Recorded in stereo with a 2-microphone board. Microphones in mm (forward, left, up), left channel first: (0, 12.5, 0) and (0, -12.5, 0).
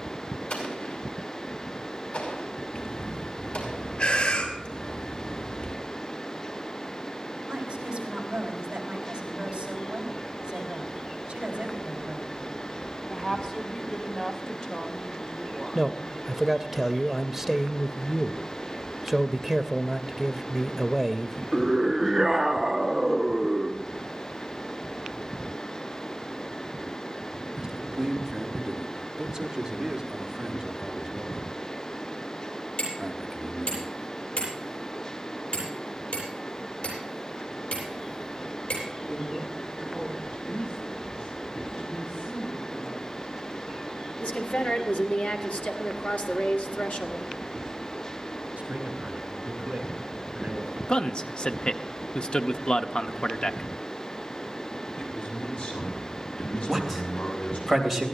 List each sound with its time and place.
0.5 s an explosion: 80° left, 5.5 m
2.8 s breathing: 65° left (ahead or behind), 4 m
7.5 s a woman speaking: 40° right (ahead or behind), 4.5 m
13.1 s a woman speaking: 25° left (ahead or behind), 2.5 m
15.8 s a man speaking: 5° left (ahead or behind), 0.5 m
21.5 s a scream: 5° right (ahead or behind), 1.2 m
27.6 s a man speaking: 20° right (ahead or behind), 1.6 m
32.8 s hammering: 85° left, 10 m
39.0 s a woman speaking: 45° left (ahead or behind), 7.5 m
44.2 s a woman speaking: 65° left (ahead or behind), 1.8 m
48.6 s a man speaking: 55° right (ahead or behind), 5.5 m
50.9 s a man speaking: 40° left (ahead or behind), 0.8 m
55.0 s a man speaking: 75° left (ahead or behind), 6.5 m
56.7 s a man speaking: 5° left (ahead or behind), 3 m